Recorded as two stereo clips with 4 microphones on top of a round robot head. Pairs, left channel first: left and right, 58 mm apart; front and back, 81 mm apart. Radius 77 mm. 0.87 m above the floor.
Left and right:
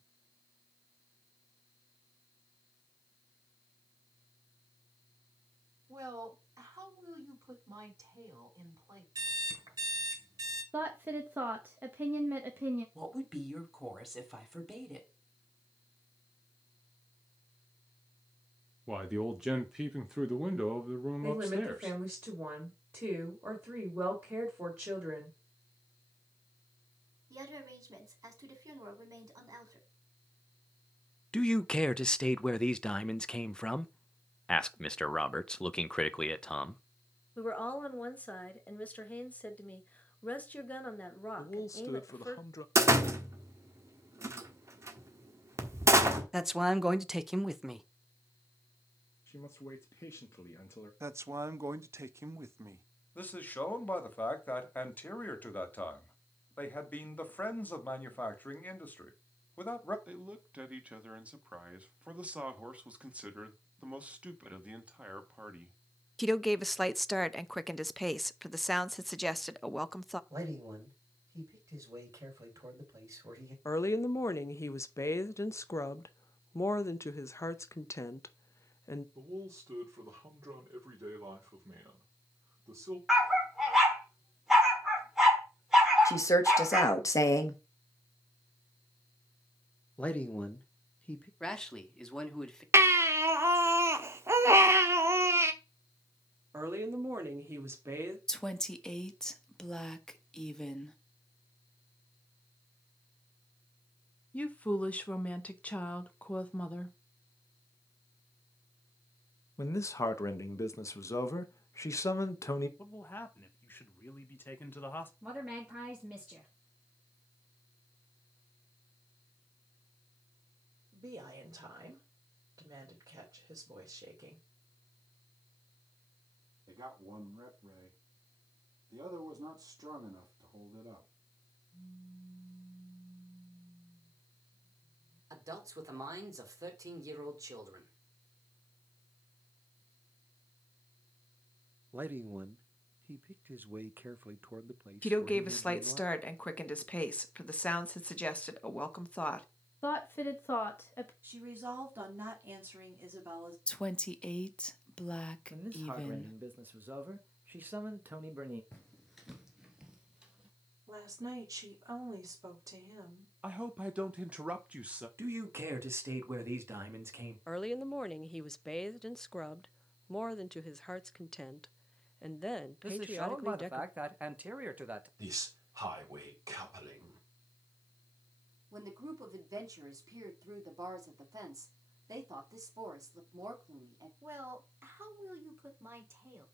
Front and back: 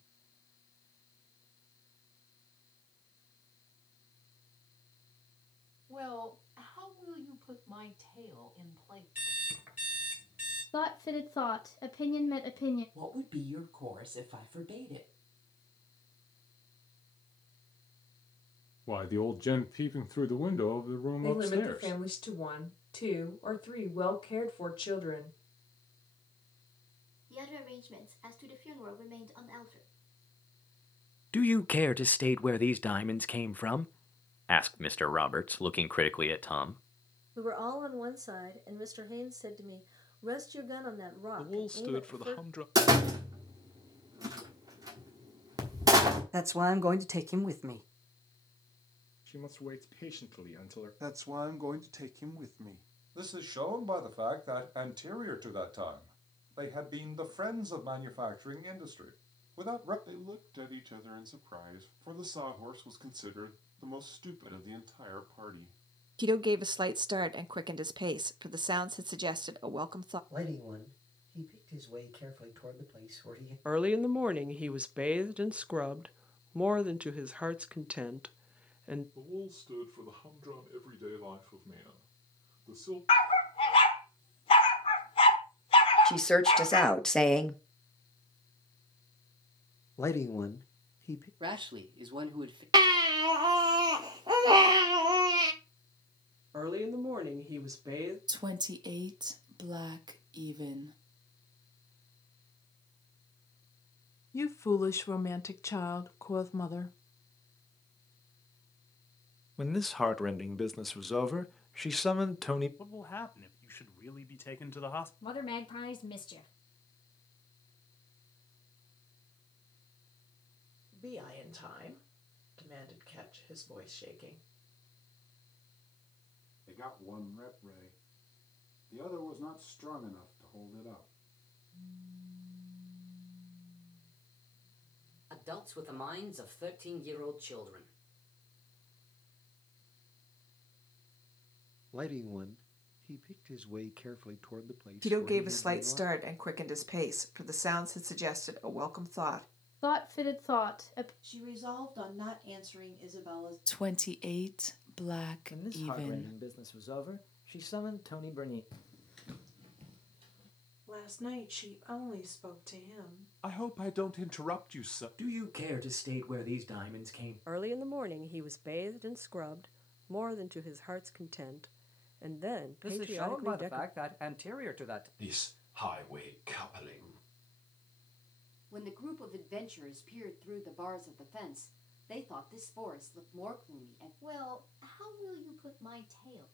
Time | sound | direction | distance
5.9 | a woman speaking | 120° right | 3.5 m
9.2 | an alarm clock | 105° right | 3 m
10.7 | a woman speaking | 35° right | 1.0 m
12.9 | a woman speaking | 175° right | 2.5 m
18.9 | a man speaking | 10° right | 0.8 m
21.2 | a woman speaking | 30° right | 2 m
27.3 | a woman speaking | 110° right | 3.5 m
31.3 | a man speaking | 35° left | 0.6 m
37.4 | a woman speaking | 150° left | 1.5 m
41.4 | a man speaking | 75° left | 0.8 m
42.8 | a door slam | 130° right | 1.2 m
46.3 | a man speaking | 170° right | 0.8 m
49.3 | a man speaking | 45° left | 1.1 m
51.0 | a man speaking | 130° right | 0.8 m
53.1 | a man speaking | 150° left | 1.6 m
60.1 | a man speaking | 160° right | 1.5 m
66.2 | a woman speaking | straight behind | 0.6 m
70.3 | a man speaking | 125° right | 3.5 m
73.7 | a woman speaking | 105° left | 0.7 m
79.2 | a man speaking | 125° right | 2.5 m
83.1 | a dog barking | 5° right | 1.1 m
86.0 | a woman speaking | 80° left | 1.3 m
90.0 | a man speaking | 35° left | 1.0 m
91.4 | a man speaking | 170° left | 1.5 m
92.7 | a baby crying | 135° right | 0.8 m
96.5 | a woman speaking | 135° right | 2 m
98.3 | a woman speaking | 170° left | 1.4 m
104.3 | a woman speaking | 35° left | 1.0 m
109.6 | a man speaking | 85° left | 1.0 m
112.8 | a man speaking | 50° left | 1.2 m
115.2 | a woman speaking | 15° right | 1.4 m
120.9 | a woman speaking | 120° right | 2.5 m
126.7 | a man speaking | 85° right | 1.8 m
131.7 | a pop | 125° right | 3.5 m
135.3 | a man speaking | 115° right | 2.5 m
141.9 | a man speaking | 115° right | 0.7 m
145.0 | a woman speaking | 150° left | 1.2 m
149.8 | a woman speaking | 40° left | 1.2 m
151.2 | a woman speaking | 145° right | 2.0 m
153.7 | a woman speaking | 60° left | 0.7 m
155.5 | a man speaking | 35° right | 0.9 m
158.7 | footsteps | 15° left | 1.0 m
160.9 | a woman speaking | 115° right | 3 m
163.4 | a man speaking | 65° right | 0.9 m
165.2 | a man speaking | 130° right | 1.7 m
167.5 | a woman speaking | 165° left | 0.6 m
172.8 | a man speaking | 130° right | 1.0 m
175.2 | a man speaking | 110° right | 3 m
178.7 | a woman speaking | 100° right | 2.5 m
184.2 | a woman speaking | 140° right | 2.5 m